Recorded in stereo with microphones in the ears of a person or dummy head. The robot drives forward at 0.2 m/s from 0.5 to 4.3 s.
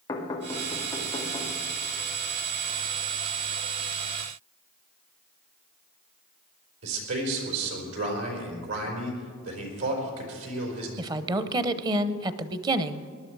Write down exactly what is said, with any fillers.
His face was so dry and grimy that he thought he could feel his... If I don't get it in at the beginning,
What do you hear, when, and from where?
0.1 s knocking: 20° left (ahead or behind), 2 m
6.8 s a man speaking: 85° right, 4.5 m
11.0 s a woman speaking: 20° right (ahead or behind), 0.7 m